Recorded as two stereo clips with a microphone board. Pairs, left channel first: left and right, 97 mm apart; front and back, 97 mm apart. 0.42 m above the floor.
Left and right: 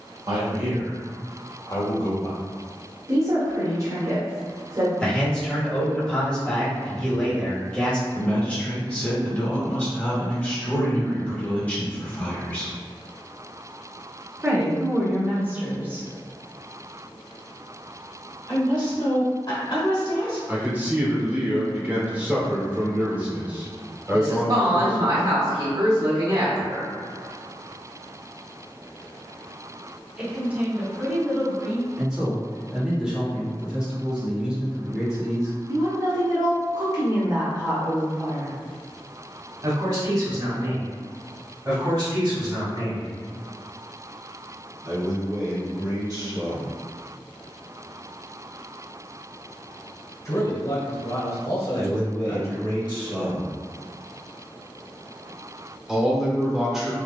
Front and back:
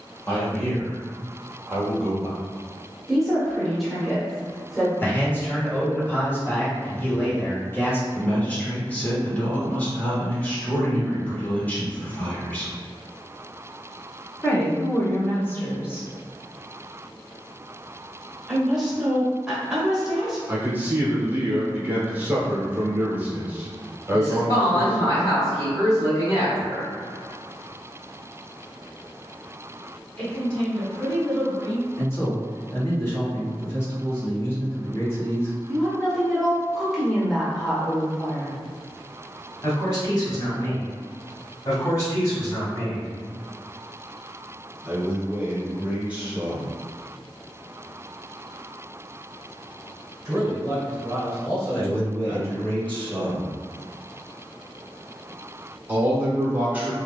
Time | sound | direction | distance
0.3 | a man speaking | 60° right | 1.1 m
3.1 | a woman speaking | 90° right | 1.2 m
5.0 | a man speaking | 30° left | 1.2 m
8.2 | a man speaking | 45° left | 1.2 m
14.4 | a woman speaking | 45° right | 0.9 m
18.5 | a woman speaking | 95° left | 1.6 m
20.5 | a man speaking | 135° right | 0.9 m
24.1 | a woman speaking | 50° right | 1.9 m
30.2 | a woman speaking | 55° right | 1.3 m
32.0 | a man speaking | 15° right | 1.4 m
35.7 | a woman speaking | 95° right | 1.1 m
39.6 | a man speaking | 50° right | 1.9 m
41.6 | a man speaking | 40° right | 1.8 m
44.8 | a man speaking | 110° right | 1.4 m
50.2 | a man speaking | 125° left | 1.7 m
51.7 | a man speaking | 70° left | 1.6 m
55.9 | a man speaking | 170° right | 0.9 m